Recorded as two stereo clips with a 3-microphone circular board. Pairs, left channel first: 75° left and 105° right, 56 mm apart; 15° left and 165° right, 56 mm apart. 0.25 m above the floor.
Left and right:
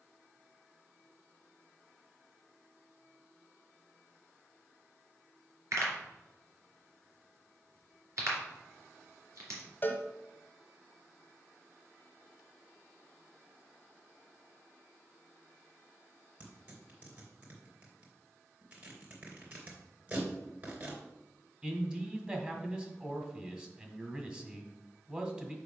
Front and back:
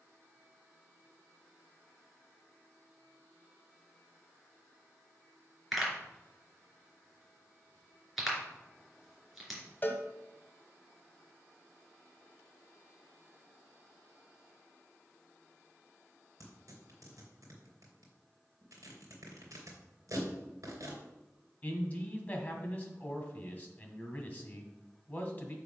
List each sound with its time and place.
5.7 s a pop: 75° right, 2.5 m
9.8 s a cowbell: 45° left, 0.9 m
16.4 s tearing paper: 165° right, 3 m
21.6 s a man speaking: 40° right, 1.5 m